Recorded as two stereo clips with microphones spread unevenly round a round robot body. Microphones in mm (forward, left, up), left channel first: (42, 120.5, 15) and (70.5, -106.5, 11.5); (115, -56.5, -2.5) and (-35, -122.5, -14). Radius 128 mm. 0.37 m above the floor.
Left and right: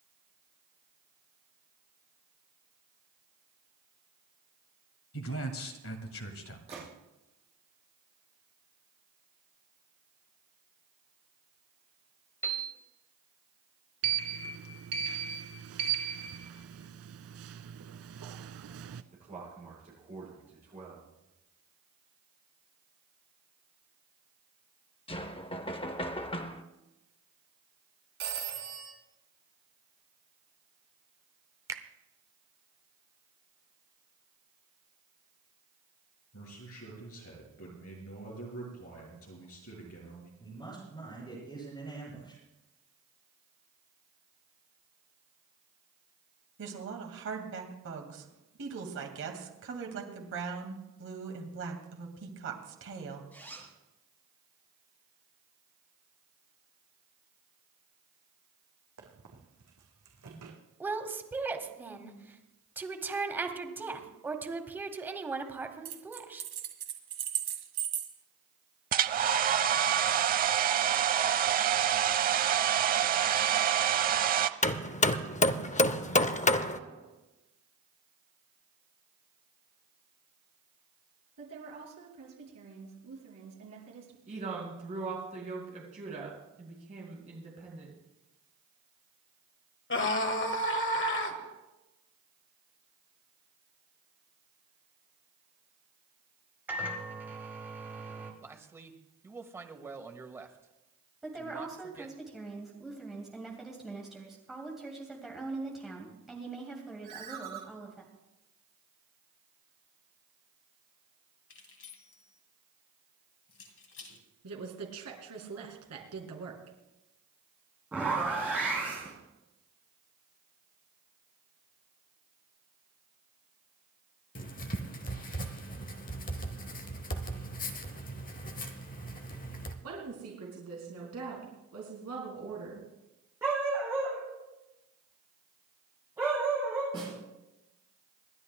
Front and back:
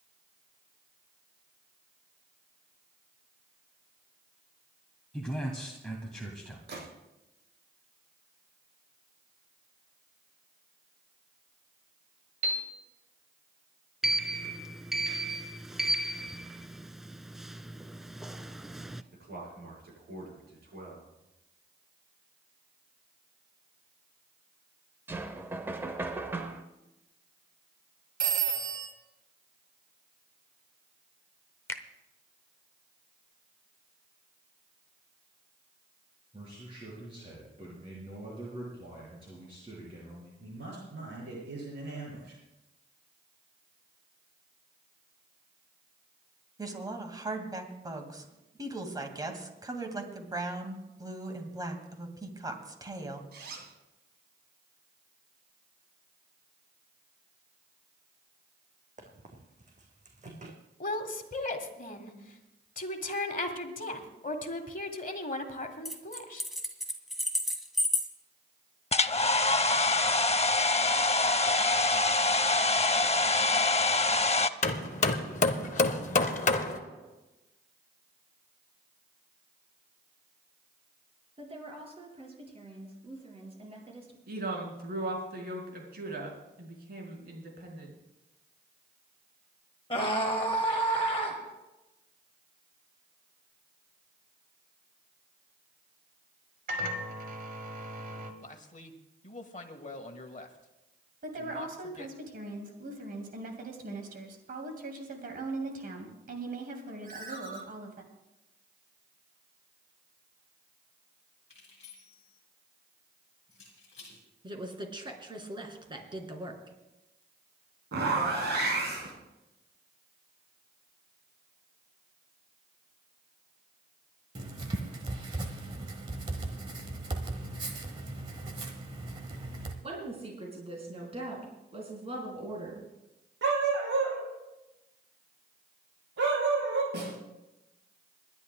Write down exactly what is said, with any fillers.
He glanced at the church temple. The clock marked a quarter to twelve. Mercer shook his head, but made no other reply until he stood again on... We must mind it isn't an ambush. There's a lot of hardback bugs. Beetles, I guess, colored like the brown, blue, and black of a peacock's tail. Well, spirits, then. To return after death, or to appear to anyone apart from the flesh. But there were also Presbyterians, Lutherans, and Methodists. Edom threw off the yoke of Judah and became independent. You will find a well on your left. But there were also Presbyterians, Lutherans, and Methodist ministers, all with churches of their own in the town, and he may have flirted a little with all of them. But it was the treacherous left that did the work. This, no doubt, was his love of order.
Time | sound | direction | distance
5.1 | a man speaking | 110° left | 1.7 m
6.7 | a gunshot | 150° right | 4 m
12.4 | a piano | 175° left | 2 m
14.0 | a sliding door | 65° right | 0.7 m
19.1 | a man speaking | 145° right | 8.5 m
25.1 | knocking | 145° left | 0.7 m
28.2 | a phone ringing | 130° right | 3 m
31.7 | a finger snap | 35° right | 0.9 m
36.3 | a man speaking | 135° left | 5.5 m
40.4 | a man speaking | 170° left | 8 m
46.6 | a woman speaking | 95° right | 2.5 m
53.3 | a zipper | straight behind | 2 m
59.0 | a squeak | 115° right | 3.5 m
60.8 | a woman speaking | 5° right | 1.9 m
65.8 | keys jangling | 65° right | 2 m
68.9 | a hair dryer | 30° right | 0.6 m
74.6 | hammering | 50° left | 0.6 m
81.4 | a woman speaking | 105° right | 6.5 m
84.3 | a woman speaking | 145° right | 4.5 m
89.9 | a scream | 90° left | 1.5 m
96.7 | a microwave | 165° right | 1.3 m
98.4 | a man speaking | 5° right | 1.6 m
101.2 | a woman speaking | 170° right | 2.5 m
107.0 | a ringtone | 125° right | 9 m
111.5 | keys jangling | 90° left | 2 m
114.4 | a woman speaking | 95° right | 3.5 m
117.9 | a zipper | 165° right | 3.5 m
124.3 | writing | 145° left | 1.0 m
129.8 | a woman speaking | 105° right | 4 m
133.4 | a dog barking | 165° right | 3.5 m
136.9 | a snare drum | 155° right | 6 m